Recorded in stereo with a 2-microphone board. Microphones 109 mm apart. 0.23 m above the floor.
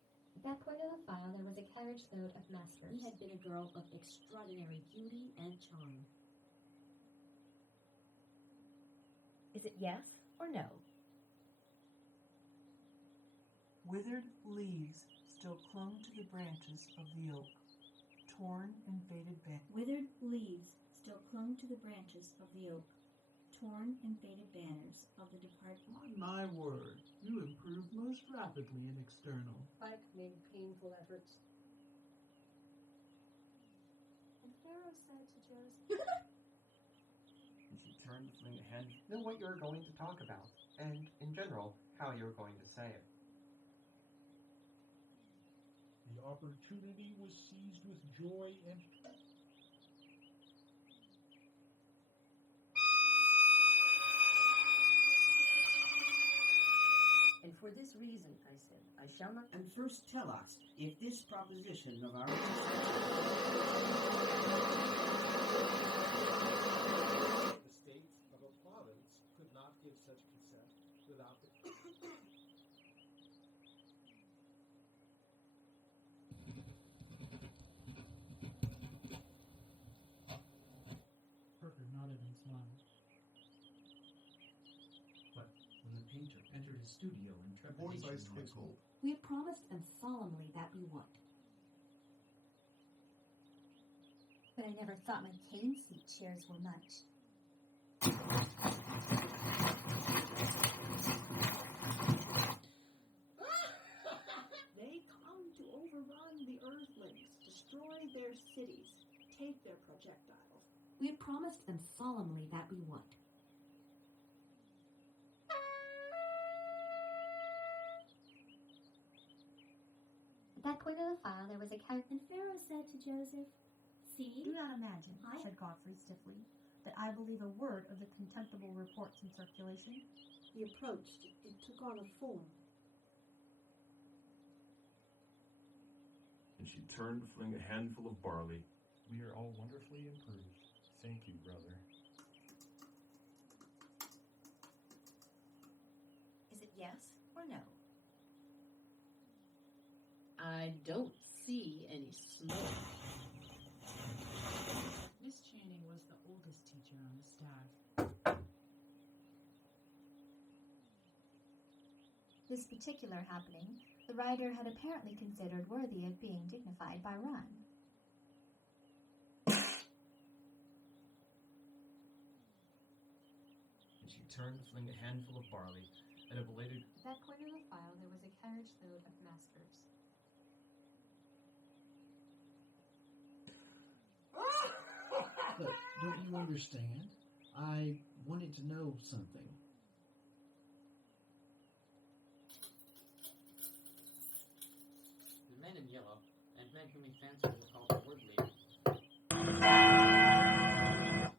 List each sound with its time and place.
0.3 s a woman speaking: 50° right (ahead or behind), 3 m
2.9 s a woman speaking: 40° right (ahead or behind), 2.5 m
9.5 s a woman speaking: 15° right (ahead or behind), 0.9 m
13.8 s a woman speaking: 25° right (ahead or behind), 1.5 m
19.7 s a woman speaking: 60° right (ahead or behind), 3 m
25.9 s a woman speaking: 35° right (ahead or behind), 2 m
29.8 s a woman speaking: 40° right (ahead or behind), 2 m
34.4 s a woman speaking: 40° right (ahead or behind), 2 m
35.9 s a giggle: 45° right (ahead or behind), 2.0 m
37.7 s a man speaking: 25° right (ahead or behind), 1.1 m
39.1 s a man speaking: 20° right (ahead or behind), 1.1 m
46.0 s a man speaking: 60° right (ahead or behind), 2.5 m
49.0 s a cowbell: 50° right (ahead or behind), 2 m
52.8 s a violin: 10° right (ahead or behind), 0.7 m
57.4 s a woman speaking: 30° left (ahead or behind), 1.0 m
59.5 s a man speaking: 65° right (ahead or behind), 3.5 m
62.3 s boiling: 40° right (ahead or behind), 2 m
67.6 s a man speaking: 60° right (ahead or behind), 3.5 m
71.6 s a cough: 40° right (ahead or behind), 2 m
76.3 s writing: 65° right (ahead or behind), 0.6 m
81.6 s a man speaking: 35° right (ahead or behind), 2.5 m
85.3 s a man speaking: 55° right (ahead or behind), 3.5 m
87.7 s a man speaking: 35° right (ahead or behind), 1.4 m
89.0 s a woman speaking: 50° right (ahead or behind), 2.5 m
94.6 s a woman speaking: 40° right (ahead or behind), 1.5 m
98.0 s a rattle: 25° left (ahead or behind), 1.7 m
102.6 s laughter: 60° right (ahead or behind), 2 m
104.7 s a woman speaking: 50° right (ahead or behind), 3 m
111.0 s a woman speaking: 45° right (ahead or behind), 2.5 m
115.5 s a trumpet: 40° left (ahead or behind), 0.8 m
120.6 s a woman speaking: 45° left (ahead or behind), 1.6 m
122.1 s a woman speaking: 55° right (ahead or behind), 2.5 m
124.4 s a woman speaking: 30° right (ahead or behind), 1.3 m
130.5 s a woman speaking: 55° right (ahead or behind), 3 m
136.6 s a man speaking: 25° left (ahead or behind), 1.6 m
139.1 s a man speaking: 25° left (ahead or behind), 1.1 m
142.2 s typing on a keyboard: 30° right (ahead or behind), 1.4 m
146.5 s a woman speaking: centre (ahead or behind), 1.7 m
150.4 s a woman speaking: centre (ahead or behind), 1.2 m
152.5 s tearing paper: 75° right (ahead or behind), 1.5 m
155.2 s a woman speaking: 40° right (ahead or behind), 2.5 m
158.0 s knocking: 5° left (ahead or behind), 0.6 m
162.5 s a woman speaking: 30° left (ahead or behind), 1.2 m
169.5 s a snare drum: 25° right (ahead or behind), 1.8 m
174.0 s a man speaking: 50° left (ahead or behind), 1.7 m
176.9 s a woman speaking: 35° right (ahead or behind), 1.6 m
183.5 s laughter: 20° right (ahead or behind), 1.6 m
185.6 s a man speaking: 60° right (ahead or behind), 2.5 m
192.5 s keys jangling: 40° right (ahead or behind), 1.9 m
195.5 s a man speaking: 50° right (ahead or behind), 3 m
197.4 s hammering: 65° right (ahead or behind), 0.6 m
199.3 s a bell: 20° left (ahead or behind), 0.6 m